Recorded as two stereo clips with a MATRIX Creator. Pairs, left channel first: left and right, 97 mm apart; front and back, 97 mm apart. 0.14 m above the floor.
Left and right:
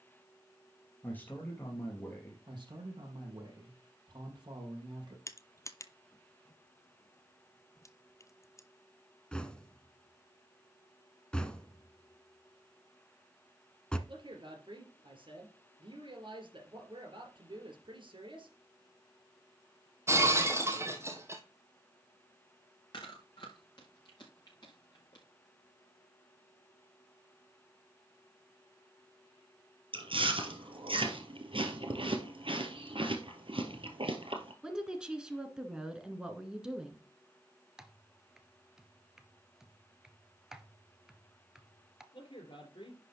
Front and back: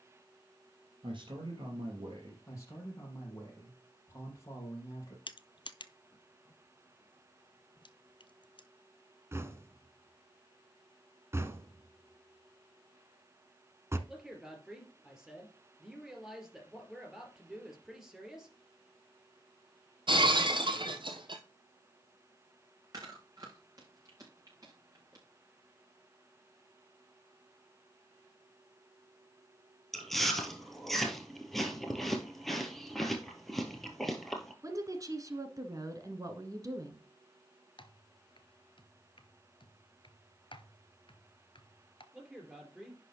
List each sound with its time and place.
1.0 s a man speaking: 160° left, 2.5 m
2.5 s a man speaking: 55° right, 4.5 m
5.3 s crushing: 30° left, 0.6 m
9.3 s knocking: 160° left, 0.8 m
14.1 s a man speaking: 95° right, 3 m
20.1 s breaking glass: 150° right, 1.2 m
22.9 s chewing: 130° left, 4.5 m
29.9 s chewing: 90° right, 1.6 m
34.6 s a woman speaking: 165° right, 1.5 m
37.8 s typing on a keyboard: 5° right, 0.8 m
42.1 s a man speaking: 100° left, 3 m